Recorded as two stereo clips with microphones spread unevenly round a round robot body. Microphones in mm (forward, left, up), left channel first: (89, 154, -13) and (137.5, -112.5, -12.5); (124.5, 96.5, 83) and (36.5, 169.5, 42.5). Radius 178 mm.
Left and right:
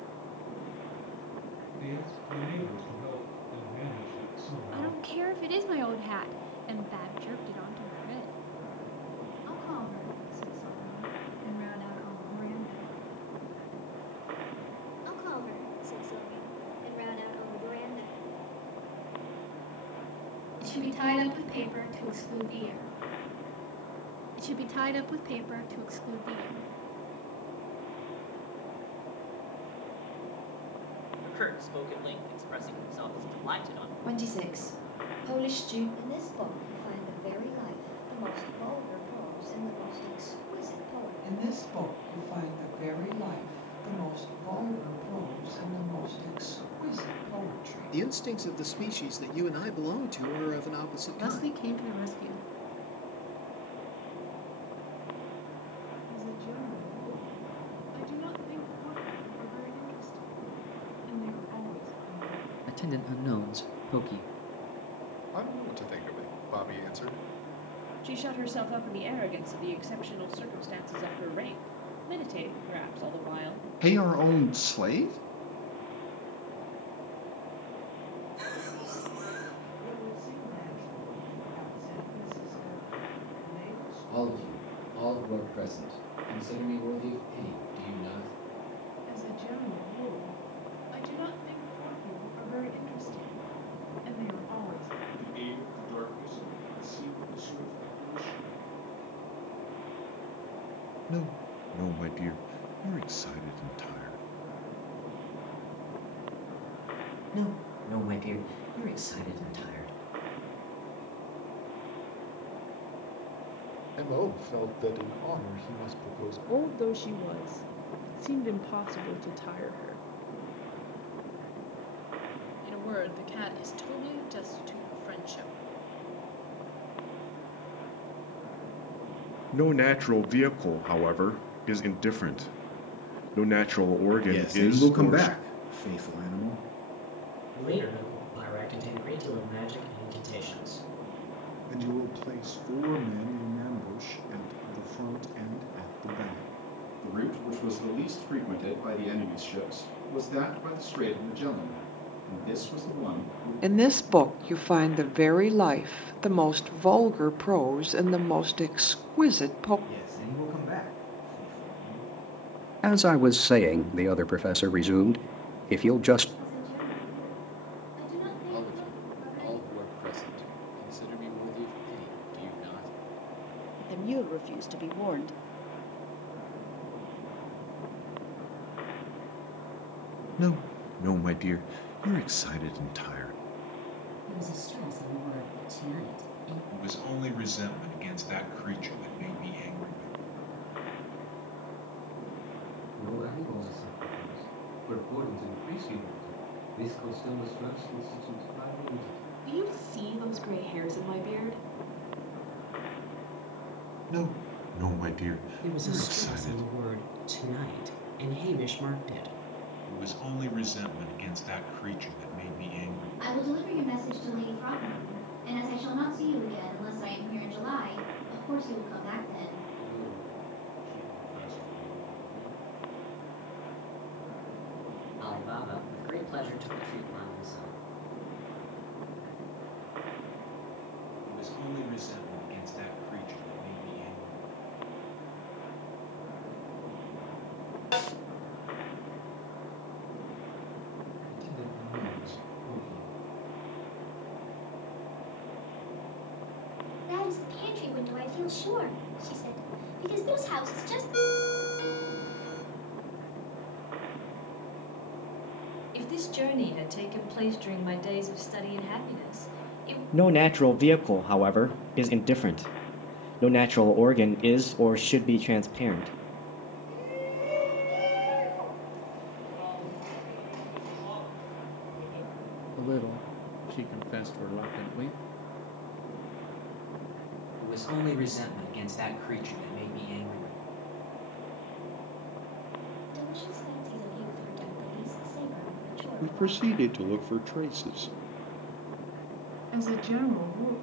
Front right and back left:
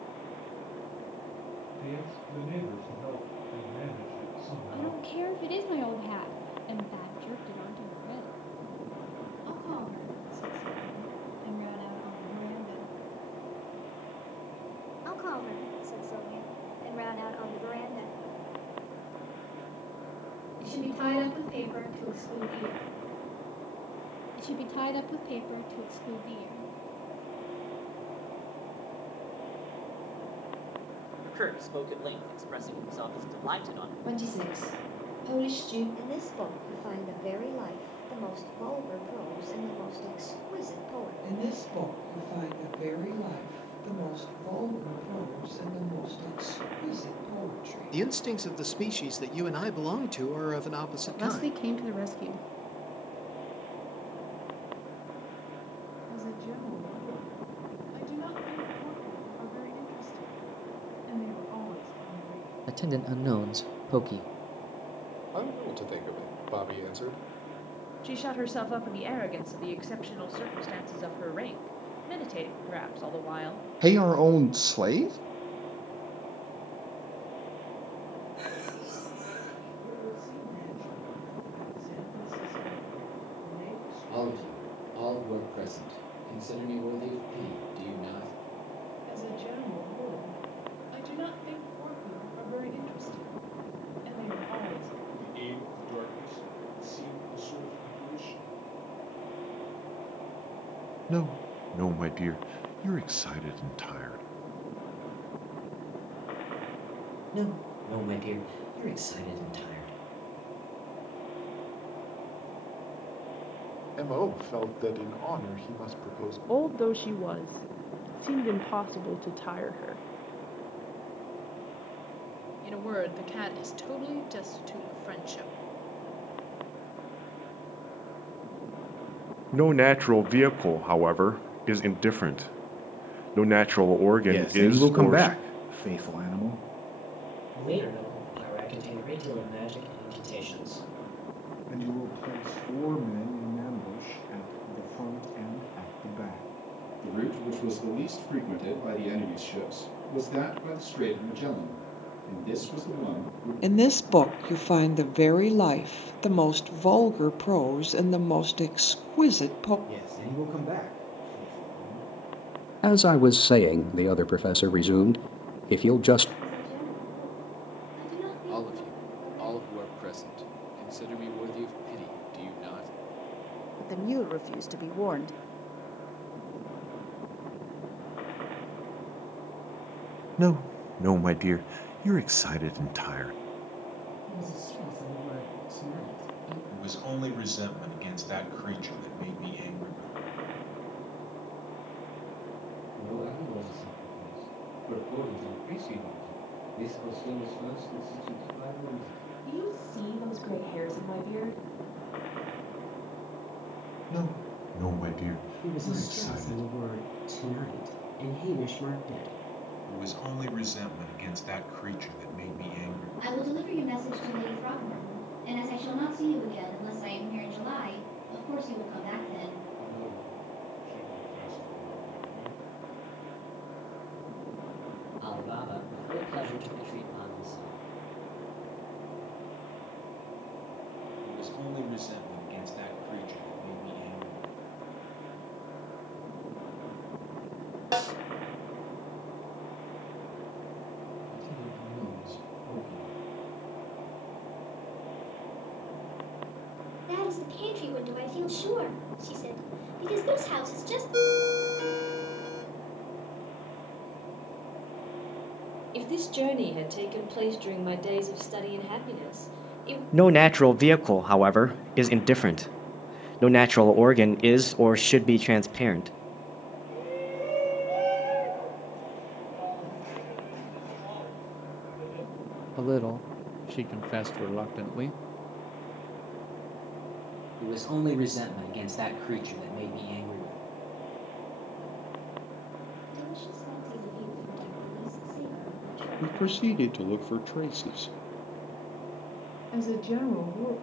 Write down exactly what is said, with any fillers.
They asked their neighbors to help and manage it somehow. I don't care if it is my old hat. And Bab jerked it onto her head. I'll call her, said Susan, and rode out on the veranda. I'll call her, said Sylvia, and ran out on the veranda. It should be tied up with paper to exclude the air. It should be tied up with paper to exclude the air. Kurt spoke at length, expressing himself as delighted on twenty-six. Polish student. In this book you find the very life, the most vulgar prose, and the most exquisite poem. In this book you find the very life, the most vulgar prose, and the most exquisite poetry. The instincts of the species that you and I belong to are of an opposite kind. Leslie came to the rescue. As a general rule, I do not think poor people are very interesting, and they are always hungry. Attendant Unknown's Pokey. I don't know what to think of it, Bobby answered. She shut herself up in the arrogance of the exceptional circumstances of her rank, meditating, perhaps, all the while. Pay our own slave? It would seem natural that throughout San Francisco, the naval strike... All of you, all who are present, consider me worthy of pity, do you not? As a general rule, I do not think poor people are very interesting, and they are always... The aim of the darkness would seem a sort of apparition. No, no, my dear. You're excited and tired. No, no, my dear. You're excited and tired. M O felt that in honor he must propose... Old though she was, it seemed impossible to tire her. In a word, the cat is totally destitute of friendship. No natural vehicle, however, is indifferent. No natural organ yes, is... Yes, you will come back, faithful animal. Later, no pyrac contained a great deal of magic and incantations. And you will place four men in ambush at the front and at the back. The route, which was the least frequented by the enemy's ships, was that by the Strait of Magellan. And this was the one... In this book you find the very life, the most vulgar prose, and the most exquisite po... Yes, and you will come back, faithful animal. As I was saying, the other professor resumed, if you'll just... As a general rule, I do not think... All of you, all who are present, consider me worthy of pity, do you not? But the mule refused to be warned. No, no, my dear. You're excited and tired. There was a stress on the word tonight. And it was only resentment against that creature that made me angry with it. No animals, I suppose. For according to the Creasy writer, this custom was first instituted by Whimsy. Do you see those gray hairs in my beard? No, no, my dear. There was You're a stress excited. on the word tonight, and Hamish marked it. It was only resentment against that creature that made me angry. I will deliver your message to Lady Throckmorton, and as I shall not see you again unless I am here in July, of course you will come back then. Although she confessed reluctantly. Ali Baba, with great pleasure, took the treat upon himself. It was only resentment against that creature that made me angry with it. Attendant Unknown's Pokey. That is the pantry window, I feel sure, she said, because this house is just... If this journey had taken place during my days of study and happiness, it... No natural vehicle, however, is indifferent. No natural organ is or should be transparent. A little, she confessed reluctantly. It was only resentment against that creature that made me angry with it. The delicious fancies of youth reject the least savor of mature... We proceeded to look for traces. As a general rule...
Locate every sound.
1.8 s a man speaking: 135° right, 3 m
4.7 s a woman speaking: 95° right, 0.7 m
9.4 s a woman speaking: 110° left, 5.5 m
15.1 s a woman speaking: 40° left, 2.5 m
20.6 s a woman speaking: 140° right, 3.5 m
24.4 s a woman speaking: 90° right, 0.6 m
31.2 s a man speaking: 85° left, 2.5 m
34.0 s a woman speaking: 175° right, 2 m
36.0 s a woman speaking: 60° left, 2.5 m
41.2 s a woman speaking: 175° right, 4.5 m
47.9 s a man speaking: 70° left, 1.2 m
51.1 s a woman speaking: 65° left, 1.3 m
56.1 s a woman speaking: 75° left, 5.5 m
62.7 s a man speaking: 145° left, 0.6 m
65.3 s a man speaking: 105° left, 1.9 m
68.0 s a woman speaking: 145° right, 1.0 m
73.8 s a man speaking: 115° left, 0.9 m
78.4 s a cough: 175° right, 6 m
79.8 s a woman speaking: 165° right, 3 m
84.1 s a man speaking: 170° left, 2.5 m
89.1 s a woman speaking: 110° left, 4.5 m
95.0 s a man speaking: 170° left, 6.5 m
101.1 s a man speaking: 105° left, 0.5 m
107.3 s a man speaking: 165° left, 2.5 m
114.0 s a man speaking: 45° left, 2 m
116.5 s a woman speaking: 60° left, 0.6 m
122.6 s a woman speaking: 60° left, 2.5 m
129.5 s a man speaking: 110° left, 0.7 m
134.3 s a man speaking: 100° left, 1.3 m
137.6 s a man speaking: straight behind, 8 m
141.7 s a man speaking: 130° right, 0.6 m
147.0 s a man speaking: 170° left, 7 m
153.6 s a woman speaking: 5° left, 0.8 m
159.9 s a man speaking: 110° left, 2 m
162.8 s a man speaking: 5° left, 0.6 m
166.4 s a woman speaking: 165° left, 8 m
168.5 s a man speaking: 60° left, 2 m
173.8 s a woman speaking: 40° left, 0.8 m
180.4 s a man speaking: 120° left, 0.5 m
184.3 s a woman speaking: 135° right, 3.5 m
186.7 s a man speaking: 90° left, 4 m
193.0 s a man speaking: 175° right, 6 m
199.5 s a woman speaking: 120° right, 1.8 m
204.1 s a man speaking: 110° right, 1.4 m
205.6 s a woman speaking: 115° right, 2.0 m
209.9 s a man speaking: 35° left, 4 m
213.2 s a woman speaking: 170° right, 6 m
219.8 s a man speaking: 175° left, 8 m
225.2 s a man speaking: 170° right, 7.5 m
231.2 s a man speaking: 150° left, 1.7 m
237.9 s a snare drum: 90° left, 2.5 m
241.3 s a man speaking: 155° right, 6 m
247.1 s a woman speaking: 125° left, 4 m
251.1 s a ringtone: 85° left, 3.5 m
255.9 s a woman speaking: 110° left, 2.5 m
260.1 s a man speaking: 105° left, 0.5 m
266.9 s a shout: 145° right, 6 m
272.8 s a man speaking: 70° left, 0.6 m
277.6 s a man speaking: 95° left, 1.6 m
283.1 s a woman speaking: 155° right, 3.5 m
286.2 s a man speaking: 40° right, 0.6 m
289.7 s a woman speaking: 110° right, 1.3 m